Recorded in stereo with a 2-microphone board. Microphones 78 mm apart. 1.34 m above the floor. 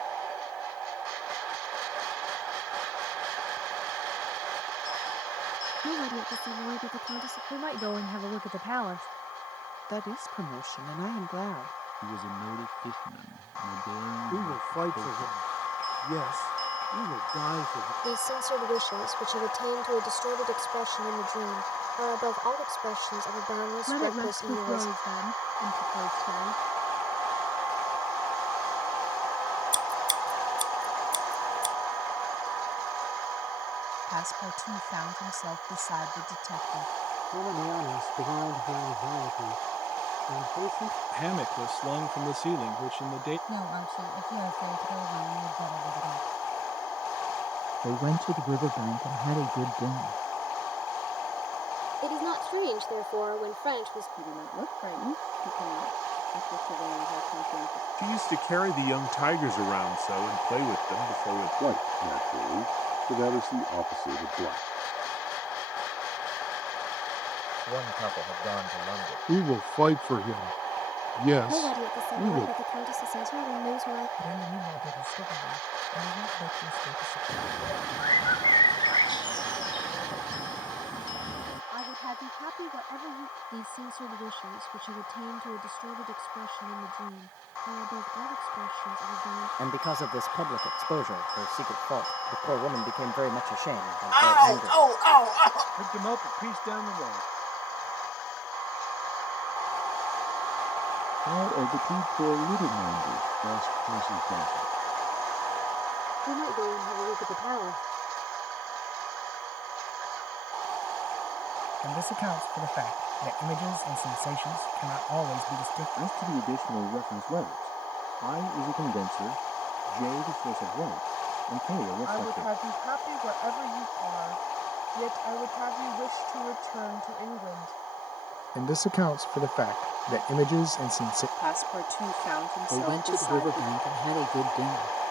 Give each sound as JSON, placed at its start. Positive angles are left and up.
{"t": 5.8, "sound": "a woman speaking", "side_deg": -50}
{"t": 7.5, "sound": "a woman speaking", "side_deg": -40}
{"t": 9.9, "sound": "a woman speaking", "side_deg": 45}
{"t": 12.0, "sound": "a man speaking", "side_deg": 80}
{"t": 14.3, "sound": "a man speaking", "side_deg": 35}
{"t": 18.0, "sound": "a woman speaking", "side_deg": -55}
{"t": 23.9, "sound": "a woman speaking", "side_deg": 50}
{"t": 29.7, "sound": "scissors", "side_deg": -75}
{"t": 34.1, "sound": "a woman speaking", "side_deg": -40}
{"t": 37.3, "sound": "a man speaking", "side_deg": -75}
{"t": 41.1, "sound": "a man speaking", "side_deg": -5}
{"t": 43.5, "sound": "a woman speaking", "side_deg": -85}
{"t": 47.8, "sound": "a woman speaking", "side_deg": -80}
{"t": 52.0, "sound": "a woman speaking", "side_deg": -85}
{"t": 54.2, "sound": "a woman speaking", "side_deg": 65}
{"t": 58.0, "sound": "a man speaking", "side_deg": 40}
{"t": 61.6, "sound": "a man speaking", "side_deg": -65}
{"t": 67.7, "sound": "a man speaking", "side_deg": -20}
{"t": 69.3, "sound": "a man speaking", "side_deg": -15}
{"t": 71.5, "sound": "a woman speaking", "side_deg": -50}
{"t": 74.2, "sound": "a woman speaking", "side_deg": 30}
{"t": 77.3, "sound": "a bird", "side_deg": 70}
{"t": 81.7, "sound": "a woman speaking", "side_deg": -65}
{"t": 83.5, "sound": "a woman speaking", "side_deg": -75}
{"t": 89.6, "sound": "a man speaking", "side_deg": -45}
{"t": 94.1, "sound": "a shout", "side_deg": 60}
{"t": 95.8, "sound": "a man speaking", "side_deg": 15}
{"t": 101.2, "sound": "a man speaking", "side_deg": -85}
{"t": 106.3, "sound": "a woman speaking", "side_deg": -55}
{"t": 111.8, "sound": "a man speaking", "side_deg": -25}
{"t": 116.0, "sound": "a man speaking", "side_deg": -55}
{"t": 122.0, "sound": "a woman speaking", "side_deg": -50}
{"t": 128.6, "sound": "a man speaking", "side_deg": 55}
{"t": 131.4, "sound": "a woman speaking", "side_deg": 30}
{"t": 132.7, "sound": "a woman speaking", "side_deg": -85}